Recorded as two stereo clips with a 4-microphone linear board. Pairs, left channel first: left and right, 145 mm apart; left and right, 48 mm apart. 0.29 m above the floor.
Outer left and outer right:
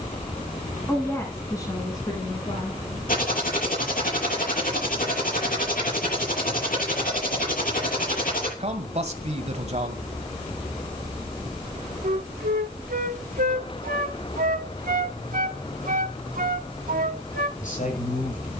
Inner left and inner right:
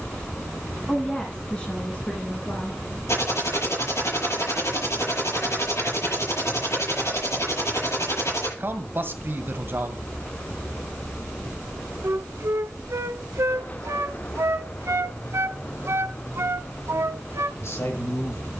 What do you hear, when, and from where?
0.9 s a woman speaking: 15° left (ahead or behind), 2 m; by 2.8 s 40° left (ahead or behind), 3 m
3.1 s typing on a keyboard: 75° left (ahead or behind), 9 m
8.6 s a man speaking: 50° right (ahead or behind), 1.6 m
12.0 s a flute: 75° right (ahead or behind), 0.6 m
17.6 s a man speaking: 65° left (ahead or behind), 6 m